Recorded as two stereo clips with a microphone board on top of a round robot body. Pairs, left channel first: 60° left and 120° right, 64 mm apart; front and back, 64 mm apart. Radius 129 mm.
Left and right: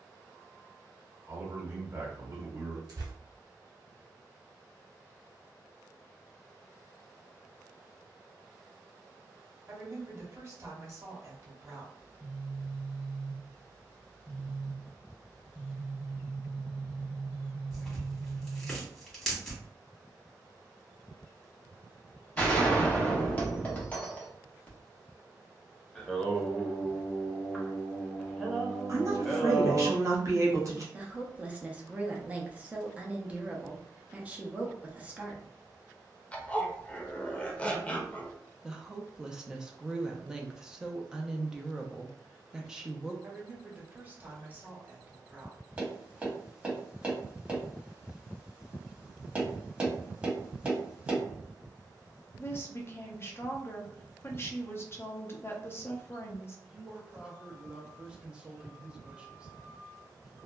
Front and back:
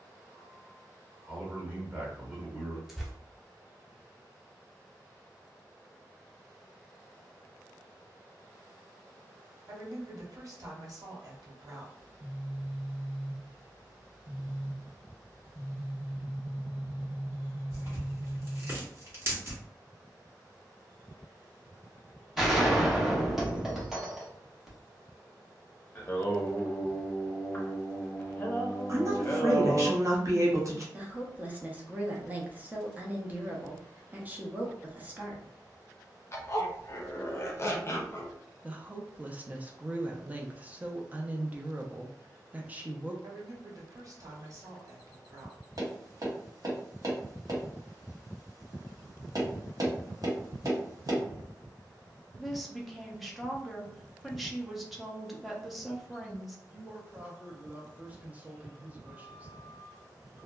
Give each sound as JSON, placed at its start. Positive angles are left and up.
{"t": 1.3, "sound": "a man speaking", "azimuth_deg": -120, "distance_m": 1.0}
{"t": 2.9, "sound": "tearing paper", "azimuth_deg": -90, "distance_m": 0.6}
{"t": 9.7, "sound": "a woman speaking", "azimuth_deg": -160, "distance_m": 1.4}
{"t": 12.0, "sound": "a phone buzzing", "azimuth_deg": 115, "distance_m": 1.3}
{"t": 17.7, "sound": "tearing paper", "azimuth_deg": 145, "distance_m": 1.5}
{"t": 22.4, "sound": "a gunshot", "azimuth_deg": 100, "distance_m": 1.2}
{"t": 25.9, "sound": "singing", "azimuth_deg": -25, "distance_m": 0.8}
{"t": 28.9, "sound": "a woman speaking", "azimuth_deg": -150, "distance_m": 1.2}
{"t": 30.9, "sound": "a woman speaking", "azimuth_deg": -160, "distance_m": 0.8}
{"t": 36.3, "sound": "a zipper", "azimuth_deg": 0, "distance_m": 0.7}
{"t": 38.6, "sound": "a woman speaking", "azimuth_deg": 175, "distance_m": 0.6}
{"t": 43.2, "sound": "a woman speaking", "azimuth_deg": 180, "distance_m": 1.1}
{"t": 45.8, "sound": "tapping", "azimuth_deg": 170, "distance_m": 1.3}
{"t": 52.4, "sound": "a woman speaking", "azimuth_deg": 90, "distance_m": 0.7}
{"t": 56.7, "sound": "a man speaking", "azimuth_deg": -170, "distance_m": 0.8}